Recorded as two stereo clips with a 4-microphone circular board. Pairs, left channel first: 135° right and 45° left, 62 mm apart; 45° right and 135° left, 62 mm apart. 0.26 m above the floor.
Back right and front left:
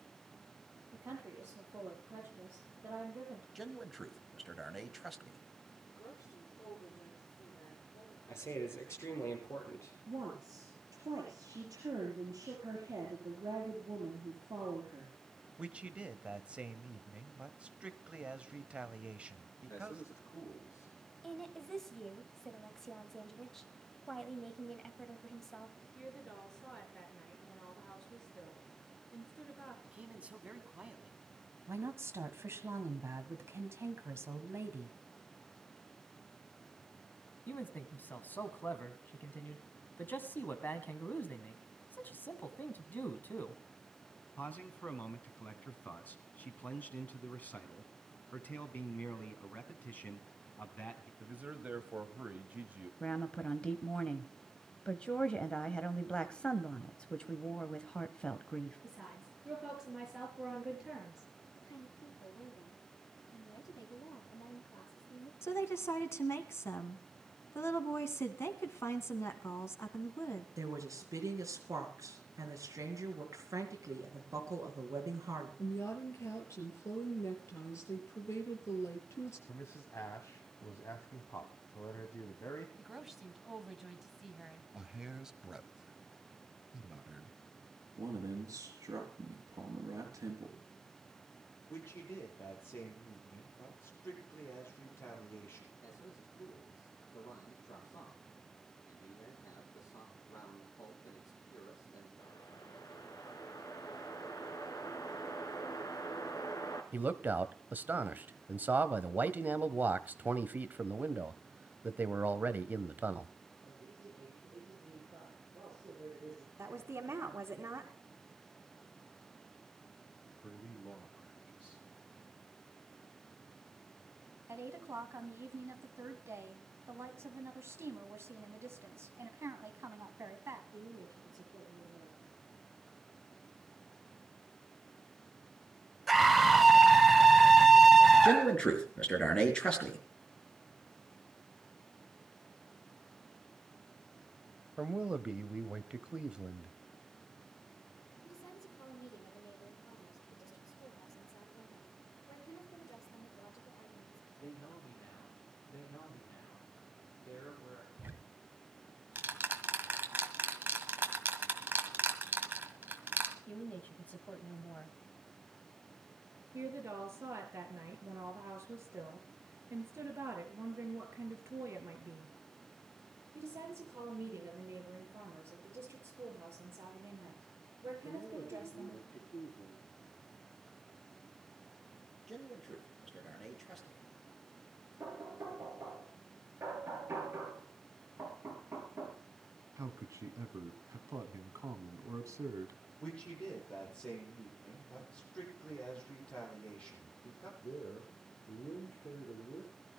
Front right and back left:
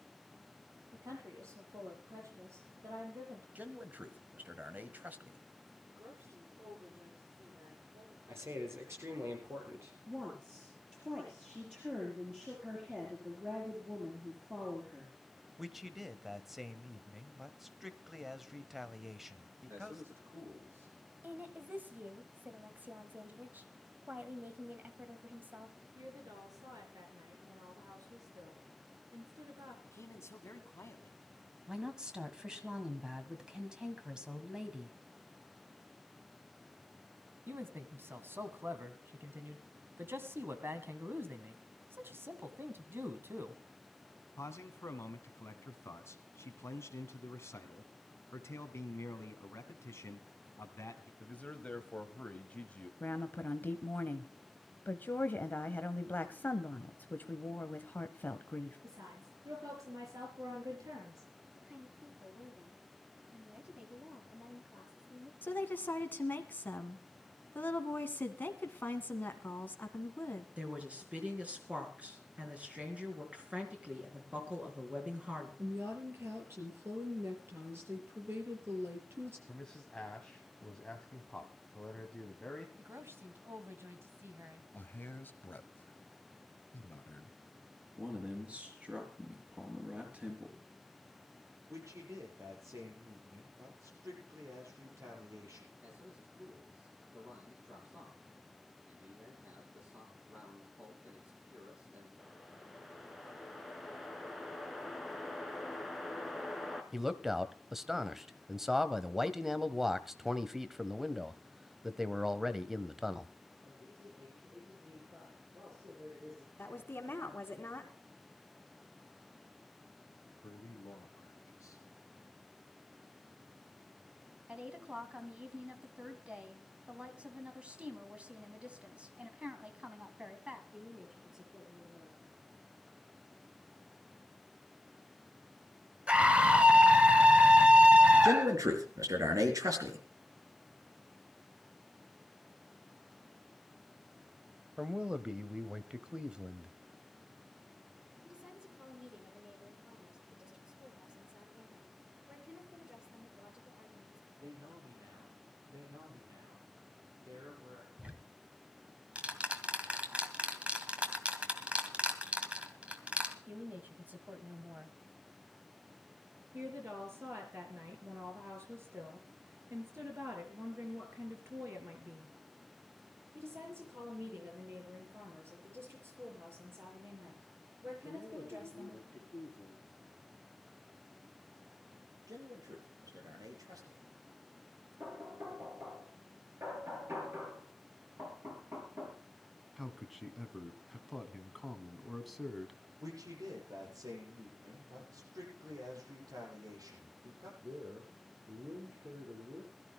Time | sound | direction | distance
0.9 | a woman speaking | 100° left | 6.5 m
3.5 | a man speaking | 135° left | 1.4 m
5.9 | a woman speaking | 175° right | 9 m
8.3 | a man speaking | straight behind | 6.5 m
10.1 | a woman speaking | 65° left | 5 m
15.6 | a man speaking | 55° left | 1.0 m
19.7 | a man speaking | straight behind | 9.5 m
21.2 | a woman speaking | 145° left | 1.3 m
25.9 | a woman speaking | 145° left | 5 m
29.8 | a man speaking | 20° right | 2 m
31.7 | a woman speaking | 60° left | 1.7 m
37.5 | a man speaking | 175° left | 1.9 m
44.4 | a man speaking | 80° right | 1.7 m
51.2 | a man speaking | straight ahead | 1.2 m
53.0 | a woman speaking | 75° right | 1.1 m
58.8 | a woman speaking | 125° left | 5 m
61.5 | a woman speaking | 155° right | 5 m
65.4 | a woman speaking | 100° right | 2 m
70.6 | a woman speaking | 70° left | 4 m
75.6 | a woman speaking | straight behind | 4.5 m
79.5 | a man speaking | 120° right | 1.4 m
82.8 | a woman speaking | 125° left | 2 m
84.7 | a man speaking | 30° right | 1.3 m
88.0 | a man speaking | 65° left | 4.5 m
91.7 | a man speaking | 175° left | 6.5 m
95.8 | a man speaking | 175° right | 7 m
102.2 | a whoosh | 140° right | 2 m
106.9 | a man speaking | 55° left | 1.0 m
113.6 | a man speaking | 90° left | 9.5 m
116.6 | a woman speaking | 10° left | 2.5 m
120.4 | a man speaking | 65° right | 2.0 m
124.5 | a woman speaking | 70° left | 2.5 m
130.7 | a woman speaking | 55° left | 6 m
136.1 | a scream | 130° left | 1.0 m
138.2 | a man speaking | 150° left | 4.5 m
144.8 | a man speaking | 90° left | 1.0 m
148.2 | a woman speaking | 150° right | 5.5 m
154.4 | a man speaking | 170° left | 7 m
158.0 | ticking | 75° left | 1.9 m
163.5 | a woman speaking | 175° left | 2.0 m
166.5 | a woman speaking | 90° left | 4 m
173.3 | a woman speaking | 85° left | 6.5 m
178.0 | a man speaking | 100° right | 3.5 m
182.3 | a man speaking | 135° left | 5 m
185.0 | knocking | 90° left | 5 m
189.8 | a man speaking | 45° left | 1.7 m
193.0 | a man speaking | 150° left | 8.5 m
197.6 | a man speaking | 175° left | 6.5 m